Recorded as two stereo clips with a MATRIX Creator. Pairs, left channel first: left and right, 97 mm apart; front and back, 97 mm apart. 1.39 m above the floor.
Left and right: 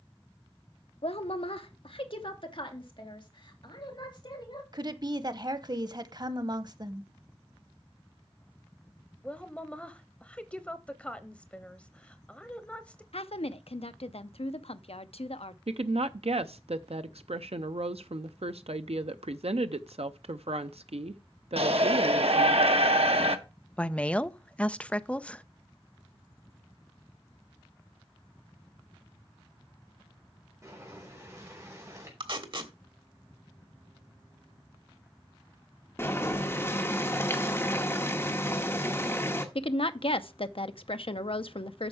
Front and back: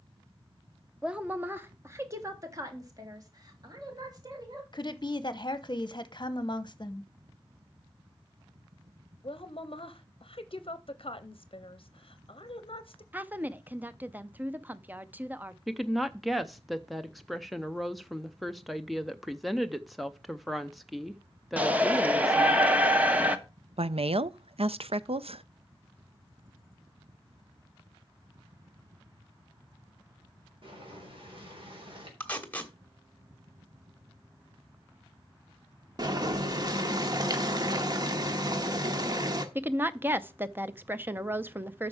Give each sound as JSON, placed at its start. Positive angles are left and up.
{"t": 1.0, "sound": "a woman speaking", "azimuth_deg": 100, "distance_m": 0.8}
{"t": 4.7, "sound": "a woman speaking", "azimuth_deg": -40, "distance_m": 0.9}
{"t": 9.2, "sound": "a woman speaking", "azimuth_deg": 15, "distance_m": 0.7}
{"t": 13.1, "sound": "a woman speaking", "azimuth_deg": 105, "distance_m": 0.6}
{"t": 15.7, "sound": "a woman speaking", "azimuth_deg": -90, "distance_m": 0.5}
{"t": 21.6, "sound": "a shout", "azimuth_deg": -105, "distance_m": 1.3}
{"t": 23.8, "sound": "a woman speaking", "azimuth_deg": 165, "distance_m": 0.5}
{"t": 30.6, "sound": "boiling", "azimuth_deg": -150, "distance_m": 4.0}
{"t": 32.2, "sound": "tape being pulled", "azimuth_deg": -70, "distance_m": 1.5}
{"t": 36.0, "sound": "boiling", "azimuth_deg": 145, "distance_m": 1.2}
{"t": 39.5, "sound": "a woman speaking", "azimuth_deg": 110, "distance_m": 0.6}